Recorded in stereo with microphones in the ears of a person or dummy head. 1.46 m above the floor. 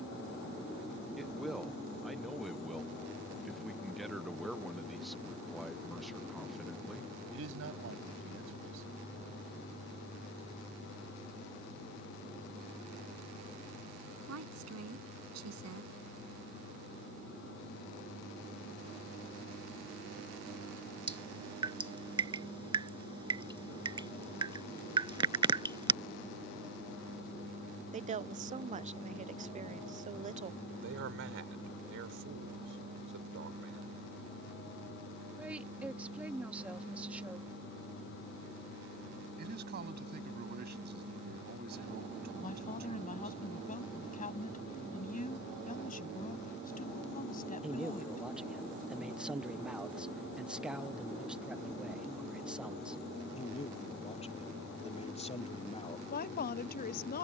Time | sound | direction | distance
1.2 | a man speaking | centre (ahead or behind) | ?
7.3 | a man speaking | 75° right (ahead or behind) | ?
14.3 | a woman speaking | 85° right | ?
21.1 | dripping | 25° right (ahead or behind) | ?
27.9 | a woman speaking | 35° right (ahead or behind) | ?
30.8 | a man speaking | 65° right (ahead or behind) | ?
35.4 | a woman speaking | 5° right (ahead or behind) | ?
39.4 | a man speaking | 55° right (ahead or behind) | ?
42.4 | a woman speaking | 45° left (ahead or behind) | ?
47.6 | a man speaking | 5° right (ahead or behind) | ?
53.4 | a man speaking | 35° left (ahead or behind) | ?
56.1 | a woman speaking | 45° left (ahead or behind) | ?